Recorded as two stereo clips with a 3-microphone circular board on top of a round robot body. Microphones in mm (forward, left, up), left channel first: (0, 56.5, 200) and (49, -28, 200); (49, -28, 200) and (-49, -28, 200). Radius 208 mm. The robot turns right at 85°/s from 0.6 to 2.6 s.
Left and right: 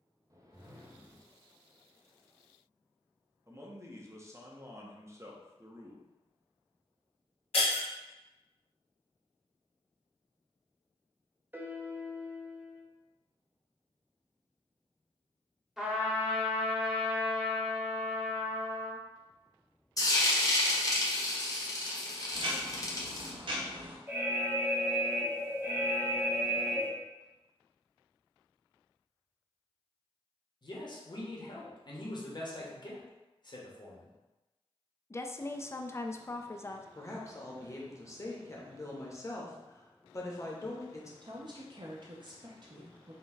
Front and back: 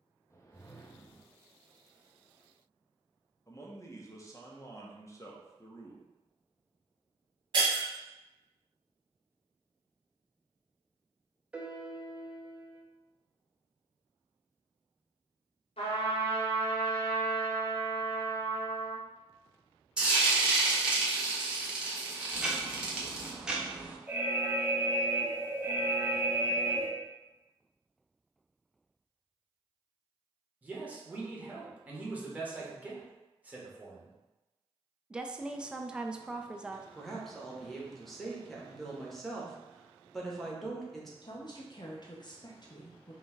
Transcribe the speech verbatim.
Among these was San Juan himself, the ruler. Yes, we need help, and he was the best I could get, said the foreman. Destiny sometimes proffers us. Perhaps I'll be able to save Captain Bill myself, but if I don't, it's... Tell Mister Carey to expect me.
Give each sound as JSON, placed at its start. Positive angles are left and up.
{"t": 0.3, "sound": "a whoosh", "azimuth_deg": -35, "distance_m": 0.9}
{"t": 3.5, "sound": "a man speaking", "azimuth_deg": -25, "distance_m": 1.1}
{"t": 7.5, "sound": "breaking glass", "azimuth_deg": 135, "distance_m": 1.3}
{"t": 11.5, "sound": "a piano", "azimuth_deg": -110, "distance_m": 0.9}
{"t": 15.8, "sound": "a trumpet", "azimuth_deg": 25, "distance_m": 0.6}
{"t": 20.0, "sound": "frying", "azimuth_deg": 105, "distance_m": 1.5}
{"t": 22.3, "sound": "ticking", "azimuth_deg": -95, "distance_m": 0.6}
{"t": 24.1, "sound": "an alarm", "azimuth_deg": -110, "distance_m": 1.7}
{"t": 30.6, "sound": "a man speaking", "azimuth_deg": 110, "distance_m": 1.5}
{"t": 35.1, "sound": "a woman speaking", "azimuth_deg": 110, "distance_m": 0.6}
{"t": 37.0, "sound": "a woman speaking", "azimuth_deg": 85, "distance_m": 1.3}
{"t": 41.2, "sound": "a woman speaking", "azimuth_deg": -35, "distance_m": 0.8}